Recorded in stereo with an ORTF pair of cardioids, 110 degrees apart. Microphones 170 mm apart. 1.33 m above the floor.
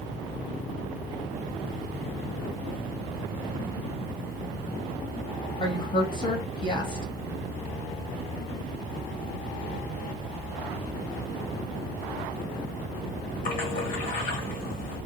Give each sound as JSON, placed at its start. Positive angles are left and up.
{"t": 5.6, "sound": "a woman speaking", "azimuth_deg": 25, "distance_m": 1.5}
{"t": 13.4, "sound": "a splash", "azimuth_deg": 50, "distance_m": 1.1}